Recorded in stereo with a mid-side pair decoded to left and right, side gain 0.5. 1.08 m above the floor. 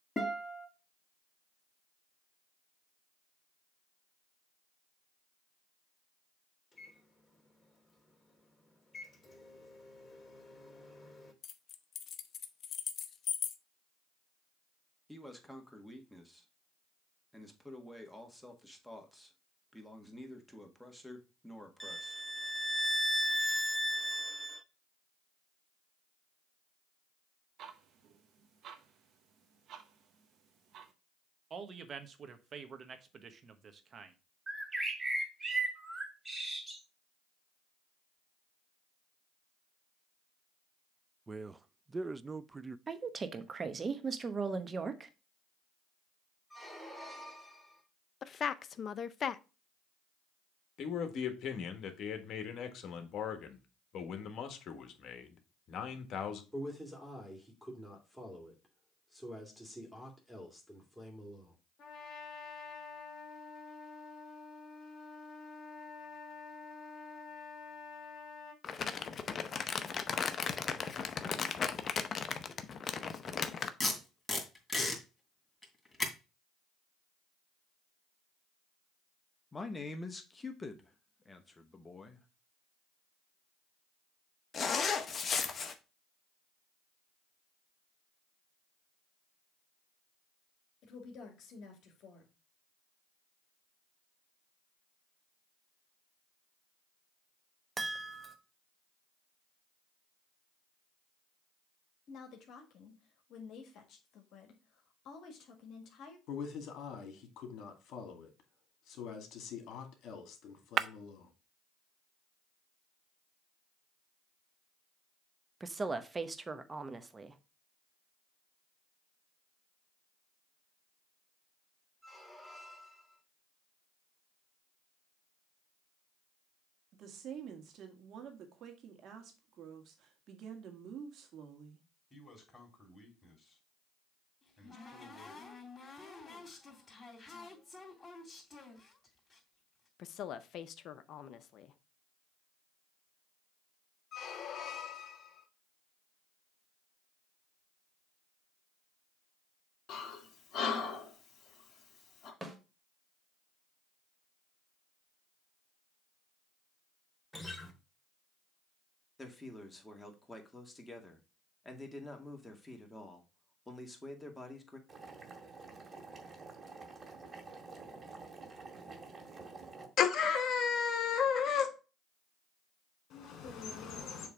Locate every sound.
0.2 s a guitar: 15° left, 3 m
6.7 s a microwave: 20° left, 3 m
11.4 s keys jangling: 55° left, 0.7 m
15.1 s a man speaking: straight ahead, 1.8 m
21.8 s a violin: straight ahead, 0.7 m
27.6 s ticking: 65° right, 1.1 m
31.5 s a man speaking: 45° right, 1.1 m
34.5 s a bird: 25° right, 2 m
41.3 s a man speaking: 20° right, 0.5 m
42.9 s a woman speaking: 35° right, 1.1 m
46.5 s a squeak: 5° right, 2 m
48.2 s a woman speaking: 45° left, 0.7 m
50.8 s a man speaking: 55° left, 1.4 m
56.5 s a man speaking: 5° right, 2 m
61.8 s a trumpet: 55° left, 1.6 m
68.6 s crumpling: 40° left, 0.7 m
73.8 s tape being pulled: 15° left, 2.5 m
79.5 s a man speaking: 25° left, 0.9 m
84.5 s a zipper: 40° left, 1.0 m
90.8 s a woman speaking: 65° left, 3 m
97.8 s a chime: 25° right, 1.2 m
102.1 s a woman speaking: 65° left, 1.5 m
106.3 s a man speaking: 65° left, 2 m
110.8 s breaking glass: 55° right, 0.5 m
115.6 s a woman speaking: 25° right, 1.0 m
122.0 s a squeak: 10° right, 2.0 m
126.9 s a woman speaking: 65° right, 1.9 m
132.1 s a man speaking: 20° left, 3.5 m
134.4 s a cupboard door: 20° left, 3 m
140.0 s a woman speaking: 65° left, 0.6 m
144.1 s a squeak: 55° left, 0.9 m
149.9 s breathing: 60° left, 2.5 m
152.4 s a snare drum: 15° right, 2 m
157.3 s a guitar: 5° left, 1.7 m
159.2 s a man speaking: 10° left, 2.0 m
164.9 s boiling: 35° right, 2.0 m
170.0 s a scream: 55° left, 1.5 m
173.1 s a bird: 70° left, 2 m